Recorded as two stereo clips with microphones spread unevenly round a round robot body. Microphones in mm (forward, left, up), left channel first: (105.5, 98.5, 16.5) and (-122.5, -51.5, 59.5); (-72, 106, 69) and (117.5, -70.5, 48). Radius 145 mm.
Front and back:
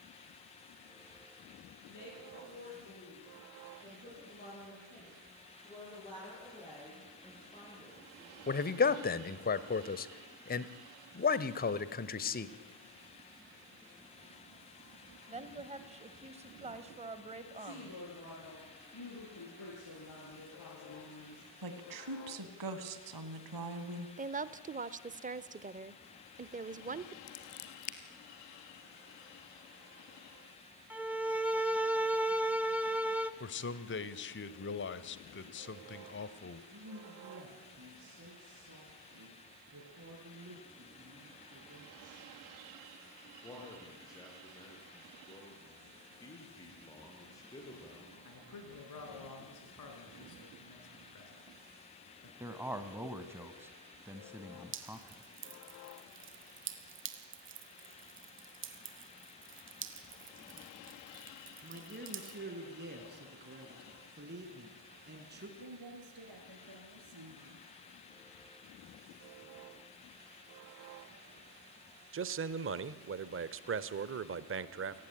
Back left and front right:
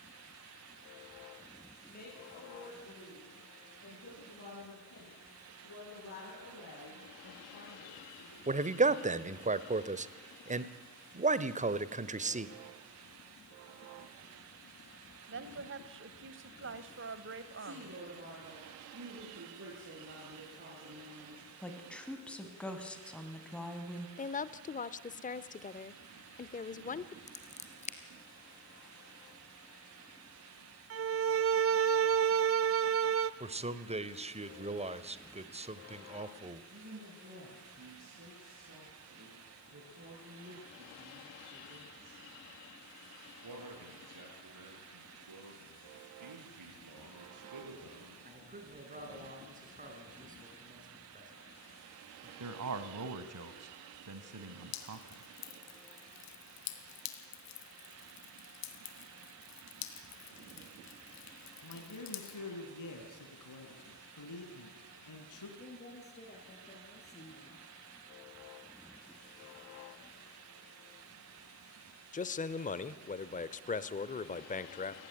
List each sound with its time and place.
1.9 s a woman speaking: 80° left, 10 m; by 8.4 s 115° left, 14 m
8.5 s a man speaking: 5° left, 1.1 m
15.3 s a woman speaking: 75° right, 2.0 m
17.6 s a woman speaking: 5° left, 8 m
21.6 s a woman speaking: 135° right, 2.5 m
24.2 s a woman speaking: 165° left, 0.9 m
27.3 s scissors: 70° left, 2 m
30.9 s a violin: 55° right, 0.7 m
33.4 s a man speaking: 15° left, 1.4 m
36.7 s a woman speaking: 100° right, 7.5 m
43.4 s a man speaking: 45° right, 6.5 m
48.2 s a man speaking: 20° left, 5.5 m
52.4 s a man speaking: 60° right, 2 m
54.7 s dripping: 165° left, 2 m
61.6 s a man speaking: 155° left, 3.5 m
65.6 s a woman speaking: 155° right, 5.5 m
72.1 s a man speaking: 170° right, 1.0 m